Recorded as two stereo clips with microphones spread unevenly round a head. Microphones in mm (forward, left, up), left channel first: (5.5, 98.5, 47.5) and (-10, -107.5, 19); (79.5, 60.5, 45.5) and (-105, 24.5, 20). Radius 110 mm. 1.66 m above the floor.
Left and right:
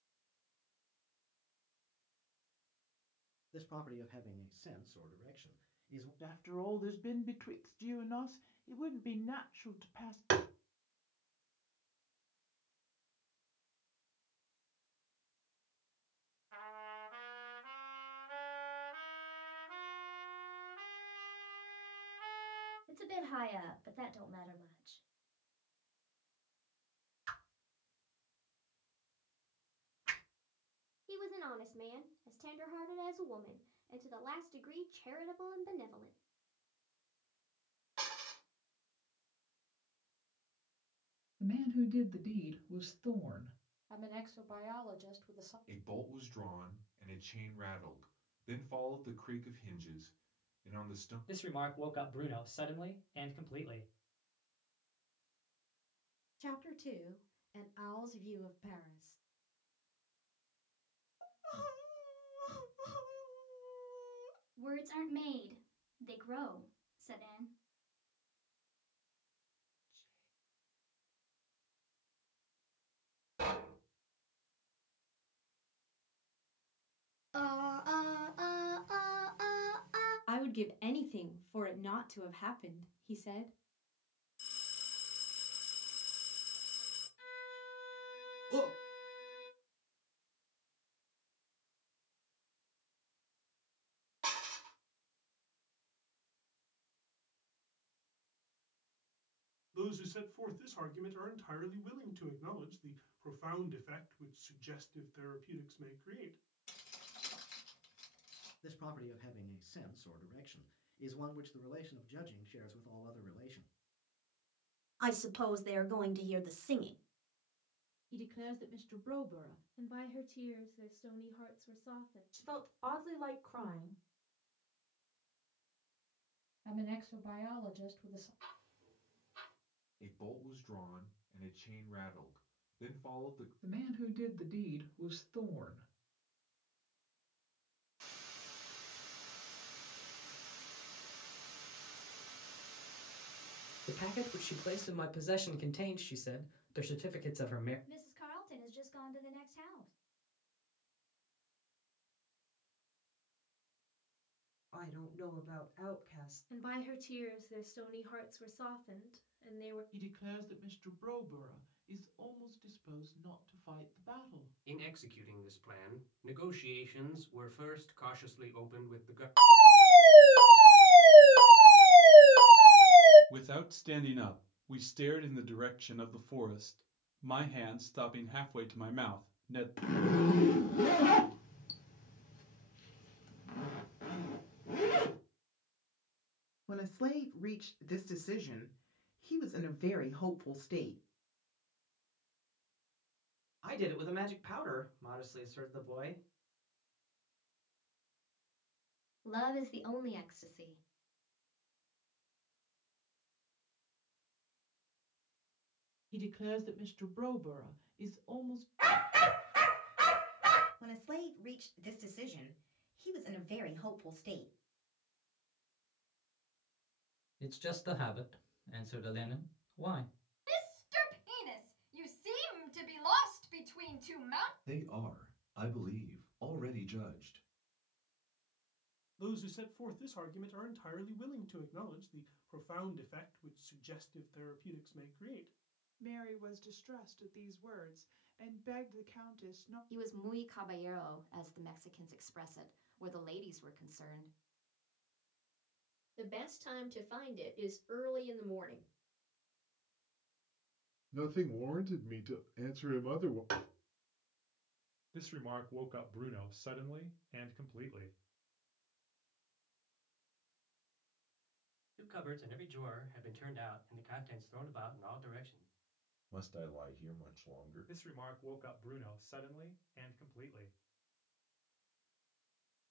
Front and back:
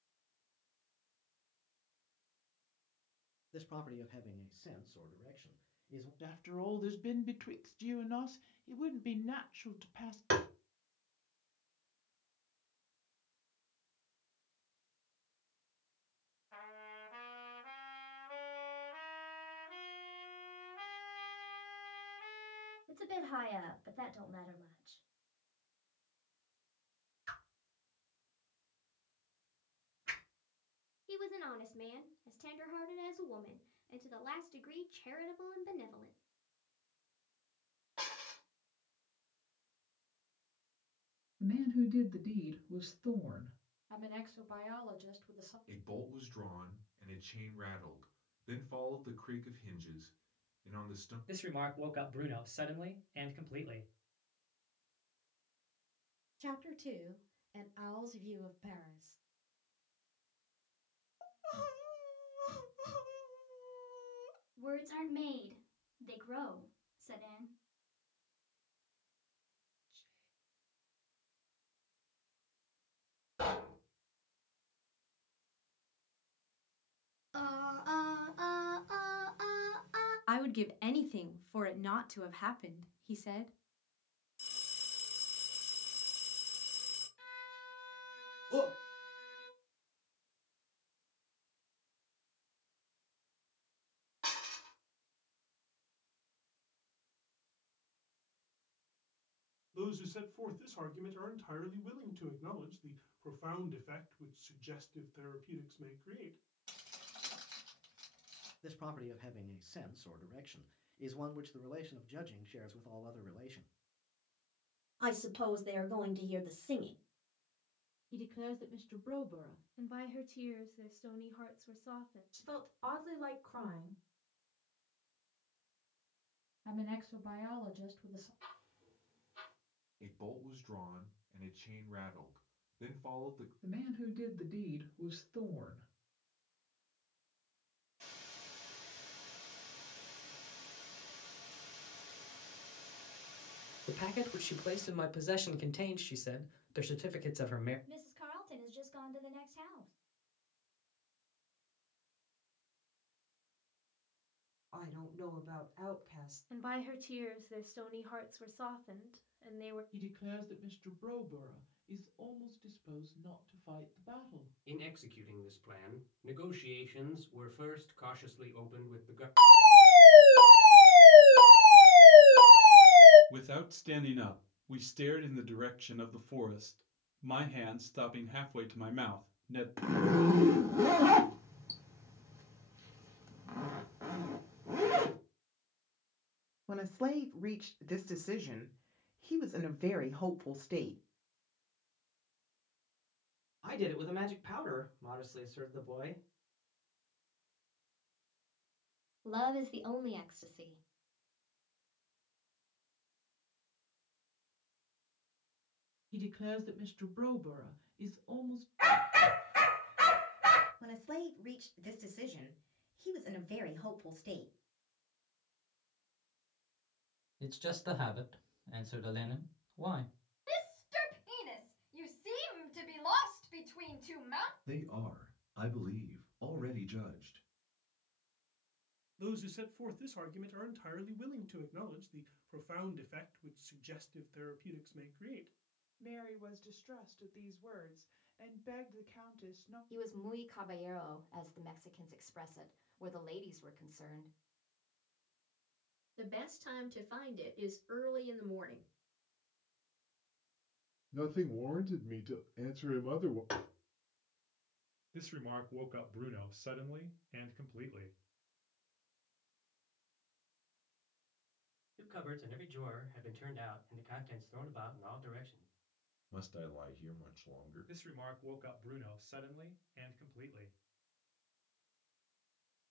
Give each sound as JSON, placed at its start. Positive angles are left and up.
{"t": 3.5, "sound": "a man speaking", "azimuth_deg": 45, "distance_m": 0.6}
{"t": 6.2, "sound": "a woman speaking", "azimuth_deg": 20, "distance_m": 0.6}
{"t": 10.3, "sound": "tapping", "azimuth_deg": -130, "distance_m": 0.8}
{"t": 16.5, "sound": "a trumpet", "azimuth_deg": -80, "distance_m": 1.4}
{"t": 22.9, "sound": "a woman speaking", "azimuth_deg": -135, "distance_m": 1.5}
{"t": 27.3, "sound": "a whoosh", "azimuth_deg": -120, "distance_m": 0.7}
{"t": 31.1, "sound": "a woman speaking", "azimuth_deg": -15, "distance_m": 0.6}
{"t": 38.0, "sound": "dishes clattering", "azimuth_deg": -80, "distance_m": 1.4}
{"t": 41.4, "sound": "a woman speaking", "azimuth_deg": -150, "distance_m": 1.8}
{"t": 43.9, "sound": "a woman speaking", "azimuth_deg": -165, "distance_m": 1.1}
{"t": 45.7, "sound": "a man speaking", "azimuth_deg": -150, "distance_m": 1.3}
{"t": 51.3, "sound": "a man speaking", "azimuth_deg": 150, "distance_m": 1.0}
{"t": 56.4, "sound": "a woman speaking", "azimuth_deg": 140, "distance_m": 0.8}
{"t": 61.2, "sound": "crying", "azimuth_deg": 50, "distance_m": 0.6}
{"t": 64.6, "sound": "a woman speaking", "azimuth_deg": -135, "distance_m": 1.7}
{"t": 69.9, "sound": "whispering", "azimuth_deg": 160, "distance_m": 1.1}
{"t": 73.4, "sound": "knocking", "azimuth_deg": -145, "distance_m": 2.0}
{"t": 77.3, "sound": "singing", "azimuth_deg": -140, "distance_m": 0.6}
{"t": 80.3, "sound": "a woman speaking", "azimuth_deg": 30, "distance_m": 0.7}
{"t": 84.4, "sound": "a bell", "azimuth_deg": 60, "distance_m": 0.8}
{"t": 87.2, "sound": "a violin", "azimuth_deg": 95, "distance_m": 1.0}
{"t": 88.5, "sound": "a shout", "azimuth_deg": -125, "distance_m": 2.0}
{"t": 94.2, "sound": "dishes clattering", "azimuth_deg": -145, "distance_m": 2.0}
{"t": 99.7, "sound": "a man speaking", "azimuth_deg": -110, "distance_m": 1.7}
{"t": 106.7, "sound": "keys jangling", "azimuth_deg": 125, "distance_m": 1.5}
{"t": 108.6, "sound": "a man speaking", "azimuth_deg": 100, "distance_m": 0.7}
{"t": 115.0, "sound": "a woman speaking", "azimuth_deg": -100, "distance_m": 0.8}
{"t": 118.1, "sound": "a woman speaking", "azimuth_deg": -85, "distance_m": 1.2}
{"t": 119.8, "sound": "a woman speaking", "azimuth_deg": 30, "distance_m": 0.5}
{"t": 122.3, "sound": "a woman speaking", "azimuth_deg": -175, "distance_m": 1.2}
{"t": 126.7, "sound": "a woman speaking", "azimuth_deg": -140, "distance_m": 2.0}
{"t": 128.4, "sound": "ticking", "azimuth_deg": -110, "distance_m": 1.9}
{"t": 130.0, "sound": "a man speaking", "azimuth_deg": 140, "distance_m": 0.7}
{"t": 133.6, "sound": "a woman speaking", "azimuth_deg": -120, "distance_m": 1.7}
{"t": 138.0, "sound": "a hiss", "azimuth_deg": -110, "distance_m": 1.6}
{"t": 143.9, "sound": "a man speaking", "azimuth_deg": 45, "distance_m": 0.9}
{"t": 147.9, "sound": "a woman speaking", "azimuth_deg": 130, "distance_m": 1.3}
{"t": 154.7, "sound": "a woman speaking", "azimuth_deg": 120, "distance_m": 1.4}
{"t": 156.5, "sound": "a woman speaking", "azimuth_deg": 105, "distance_m": 0.8}
{"t": 159.9, "sound": "a woman speaking", "azimuth_deg": -100, "distance_m": 1.4}
{"t": 164.7, "sound": "a man speaking", "azimuth_deg": -105, "distance_m": 1.5}
{"t": 169.4, "sound": "a fire alarm", "azimuth_deg": -150, "distance_m": 1.7}
{"t": 173.3, "sound": "a man speaking", "azimuth_deg": -155, "distance_m": 0.6}
{"t": 179.8, "sound": "a zipper", "azimuth_deg": 115, "distance_m": 0.6}
{"t": 186.7, "sound": "a woman speaking", "azimuth_deg": 110, "distance_m": 0.5}
{"t": 193.6, "sound": "a man speaking", "azimuth_deg": -105, "distance_m": 1.4}
{"t": 199.2, "sound": "a woman speaking", "azimuth_deg": 130, "distance_m": 1.0}
{"t": 206.1, "sound": "a woman speaking", "azimuth_deg": -150, "distance_m": 1.5}
{"t": 208.8, "sound": "a dog barking", "azimuth_deg": -165, "distance_m": 1.6}
{"t": 210.8, "sound": "a woman speaking", "azimuth_deg": -140, "distance_m": 2.0}
{"t": 217.4, "sound": "a man speaking", "azimuth_deg": 125, "distance_m": 1.3}
{"t": 220.5, "sound": "a shout", "azimuth_deg": -70, "distance_m": 0.9}
{"t": 224.7, "sound": "a man speaking", "azimuth_deg": -135, "distance_m": 2.0}
{"t": 229.2, "sound": "a man speaking", "azimuth_deg": 155, "distance_m": 0.8}
{"t": 236.0, "sound": "a woman speaking", "azimuth_deg": -70, "distance_m": 0.9}
{"t": 239.9, "sound": "a woman speaking", "azimuth_deg": -75, "distance_m": 0.8}
{"t": 246.2, "sound": "a woman speaking", "azimuth_deg": -150, "distance_m": 1.5}
{"t": 251.1, "sound": "a man speaking", "azimuth_deg": -80, "distance_m": 1.2}
{"t": 253.5, "sound": "tapping", "azimuth_deg": -80, "distance_m": 1.2}
{"t": 255.1, "sound": "a man speaking", "azimuth_deg": -155, "distance_m": 0.5}
{"t": 262.0, "sound": "a man speaking", "azimuth_deg": -110, "distance_m": 1.8}
{"t": 266.3, "sound": "a man speaking", "azimuth_deg": -25, "distance_m": 0.7}
{"t": 267.9, "sound": "a man speaking", "azimuth_deg": 165, "distance_m": 1.0}